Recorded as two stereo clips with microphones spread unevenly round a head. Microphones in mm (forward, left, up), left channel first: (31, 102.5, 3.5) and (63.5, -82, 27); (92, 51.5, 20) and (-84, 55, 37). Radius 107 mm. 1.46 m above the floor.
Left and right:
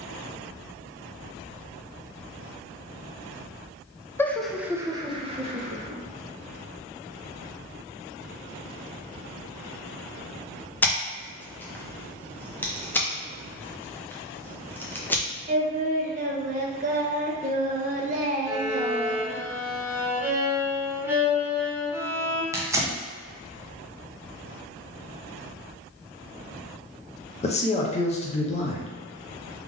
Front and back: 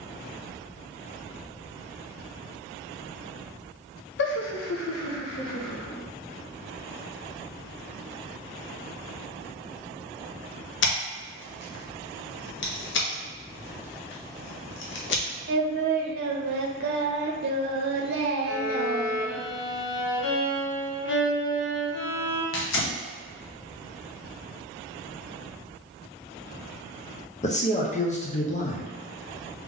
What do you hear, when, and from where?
4.2 s laughter: 20° left, 0.8 m; by 6.0 s 35° right, 1.4 m
10.8 s scissors: 15° left, 1.1 m
15.5 s singing: 140° right, 0.6 m
18.5 s a violin: straight ahead, 1.5 m
22.5 s tearing paper: 5° right, 1.1 m
27.4 s a man speaking: 45° left, 0.9 m